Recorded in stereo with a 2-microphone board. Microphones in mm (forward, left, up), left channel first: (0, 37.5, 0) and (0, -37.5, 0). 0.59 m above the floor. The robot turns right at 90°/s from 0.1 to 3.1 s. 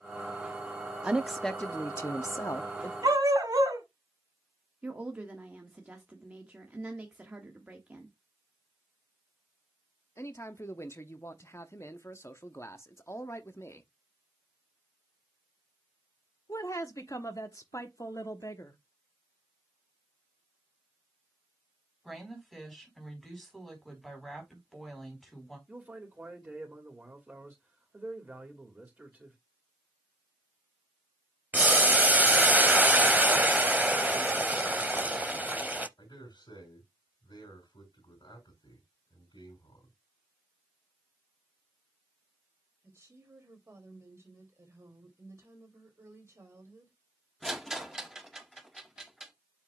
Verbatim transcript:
Unexpectedly to himself, "You're older than I am," suggested the Major, "and that makes it harder to break in." "Anytime through the winter you want to have him in for a social glass, it's all right with me." "What has become of that spiteful little beggar?" Drain the fish and reduce the liquid by rapid boiling to one. "You'll find a quiet day among the wildflowers a very valuable illustrative." I dare say they are afflicted with apathy and game hog. Had she heard her father mention it at home in the time of her early childhood?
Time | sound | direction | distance
1.0 | a woman speaking | 30° right | 0.7 m
3.0 | a dog barking | 65° right (ahead or behind) | 1.9 m
4.8 | a woman speaking | 20° right (ahead or behind) | 1.5 m
10.2 | a man speaking | 35° left (ahead or behind) | 0.7 m
16.5 | a woman speaking | 45° left (ahead or behind) | 1.1 m
22.1 | a woman speaking | 5° left (ahead or behind) | 4.5 m
25.7 | a man speaking | 25° right (ahead or behind) | 2 m
31.5 | boiling | 20° right (ahead or behind) | 0.5 m
36.0 | a man speaking | 75° left (ahead or behind) | 4 m
42.8 | a woman speaking | 35° right (ahead or behind) | 3 m
47.4 | a rattle | 10° right (ahead or behind) | 1.4 m